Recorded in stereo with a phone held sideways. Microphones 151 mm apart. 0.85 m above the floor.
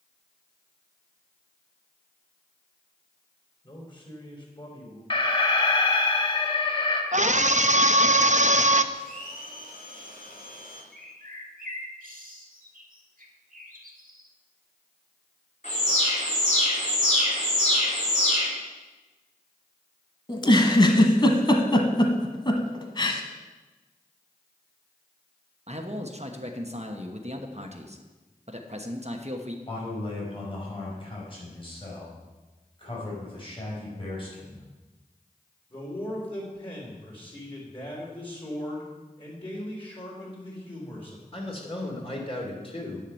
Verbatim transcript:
No serious Bollywood. I have always tried to reconcile you with the other parties, but at present I feel for you. Otto lay upon the harem couch in his cell, covered with a shaggy bearskin. The war of the pen preceded that of the sword, and daily sharpened the humors of. I must own I doubted too.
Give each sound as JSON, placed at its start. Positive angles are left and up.
{"t": 3.6, "sound": "a man speaking", "side_deg": 35, "distance_m": 3.0}
{"t": 5.1, "sound": "an alarm", "side_deg": 35, "distance_m": 1.2}
{"t": 7.1, "sound": "a scream", "side_deg": -50, "distance_m": 0.6}
{"t": 8.9, "sound": "a blender", "side_deg": 80, "distance_m": 2.5}
{"t": 10.9, "sound": "a bird", "side_deg": -65, "distance_m": 1.5}
{"t": 15.6, "sound": "an alarm", "side_deg": 50, "distance_m": 3.5}
{"t": 20.3, "sound": "a giggle", "side_deg": 30, "distance_m": 1.2}
{"t": 25.7, "sound": "a man speaking", "side_deg": -45, "distance_m": 1.1}
{"t": 29.7, "sound": "a man speaking", "side_deg": 35, "distance_m": 6.0}
{"t": 35.7, "sound": "a man speaking", "side_deg": 35, "distance_m": 3.5}
{"t": 41.3, "sound": "a man speaking", "side_deg": 40, "distance_m": 2.5}